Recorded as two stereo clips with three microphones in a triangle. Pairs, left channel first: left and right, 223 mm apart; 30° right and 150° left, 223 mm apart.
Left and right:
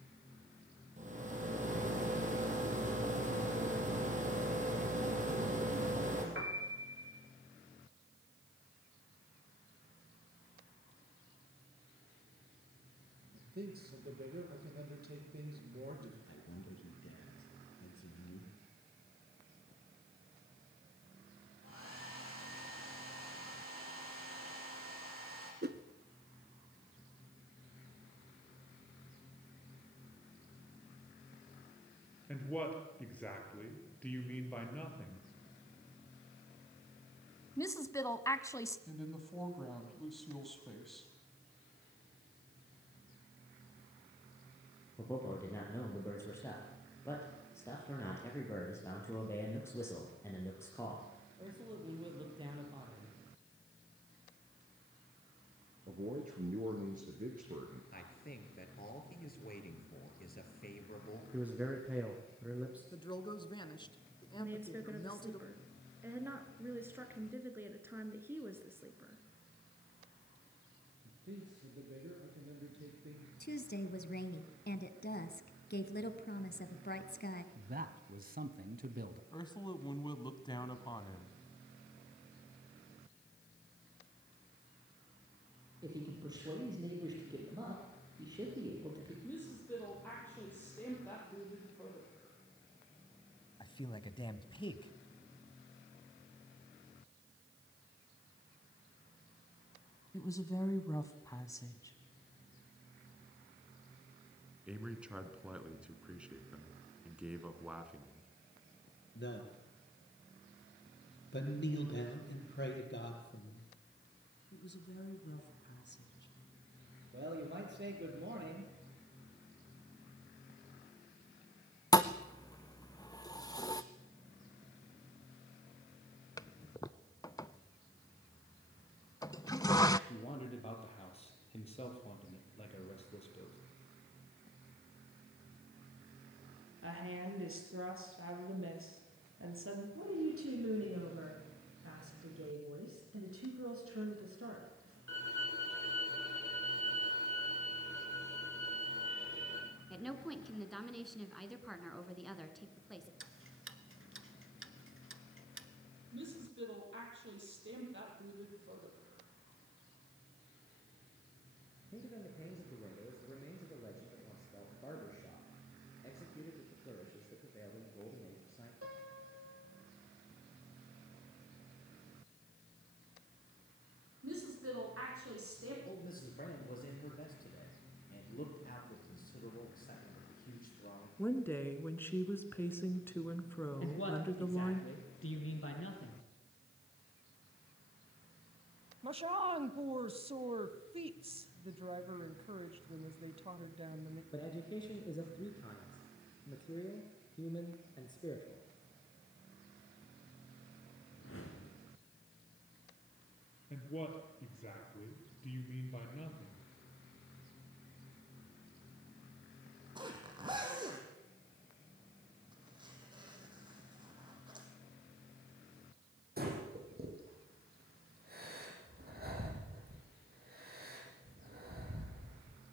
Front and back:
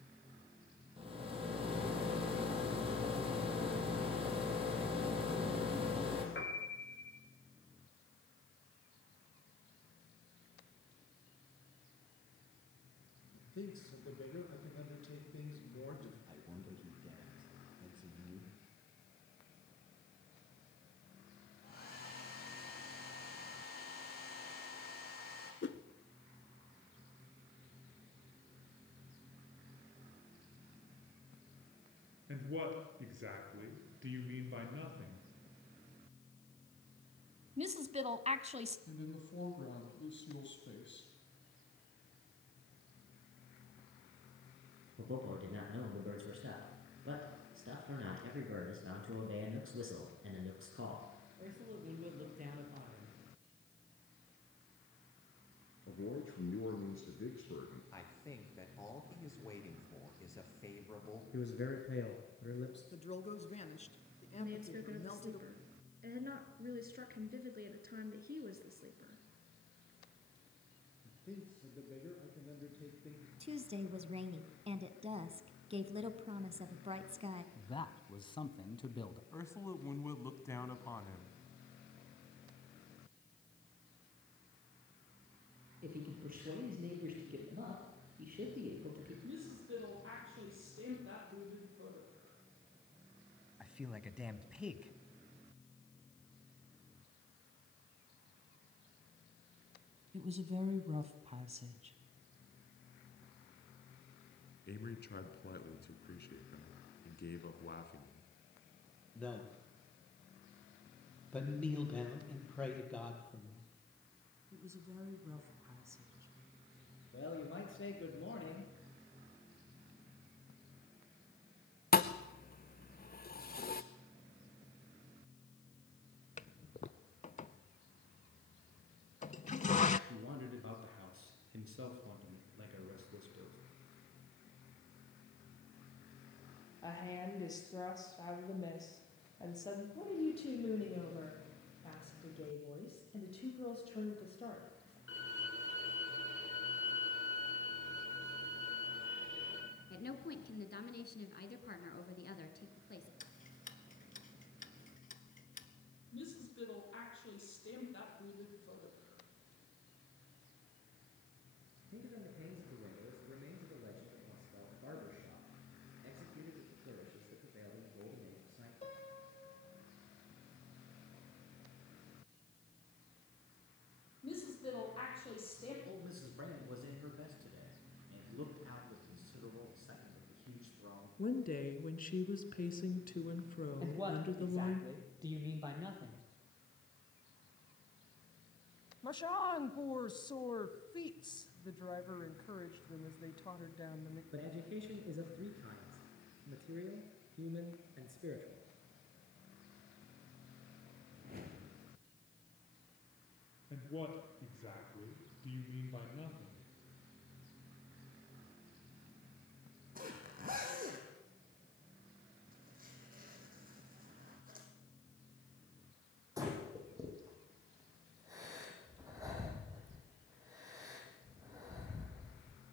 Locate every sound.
1.0 s a rattle: 145° right, 4.5 m
6.3 s a piano: 60° right, 6 m
13.3 s a man speaking: 45° right, 7 m
16.3 s a man speaking: 80° left, 5.5 m
21.6 s a hair dryer: 75° right, 8 m
25.6 s a whoosh: 50° right, 1.2 m
32.3 s a man speaking: 175° left, 4.5 m
37.6 s a woman speaking: 150° left, 1.2 m
38.9 s a woman speaking: straight ahead, 5 m
45.0 s a man speaking: 170° left, 5 m
51.4 s a man speaking: 160° right, 4.5 m
55.9 s a man speaking: 40° right, 3 m
57.9 s a man speaking: 45° left, 4.5 m
61.3 s a man speaking: 5° right, 2.5 m
62.9 s a woman speaking: 25° left, 2.0 m
64.4 s a woman speaking: 170° right, 2.5 m
71.0 s a man speaking: 115° right, 3.5 m
73.4 s a woman speaking: 100° left, 1.5 m
77.5 s a man speaking: 85° right, 1.5 m
79.3 s a man speaking: 35° left, 1.8 m
85.8 s a man speaking: 160° right, 5.5 m
89.2 s a woman speaking: 170° left, 6 m
93.6 s a man speaking: 70° left, 1.1 m
100.1 s a woman speaking: 150° left, 1.2 m
104.7 s a man speaking: 5° right, 2 m
109.2 s a man speaking: 55° left, 5 m
114.5 s a woman speaking: 75° left, 2.5 m
117.1 s a man speaking: 55° right, 6 m
121.9 s a thud: 15° left, 1.3 m
126.4 s a toilet flushing: 15° left, 0.6 m
130.1 s a man speaking: 150° left, 4 m
136.8 s a woman speaking: 105° right, 5 m
139.9 s a woman speaking: 95° right, 8.5 m
145.1 s a violin: 60° right, 7 m
149.9 s a woman speaking: straight ahead, 2.5 m
153.2 s ticking: 80° right, 1.3 m
156.1 s a woman speaking: 60° right, 7 m
161.9 s a man speaking: 165° left, 3.5 m
168.8 s a piano: 90° right, 3 m
174.2 s a woman speaking: 95° right, 9.5 m
175.8 s a man speaking: 140° left, 6.5 m
181.2 s a woman speaking: 10° left, 2.5 m
183.8 s a man speaking: 75° left, 5 m
189.0 s a woman speaking: 75° right, 1.0 m
194.3 s a man speaking: 155° left, 2 m
201.1 s a whoosh: 100° left, 3 m
203.7 s a man speaking: 35° left, 4.5 m
209.9 s a zipper: 160° right, 3.5 m
216.4 s breathing: 135° right, 6 m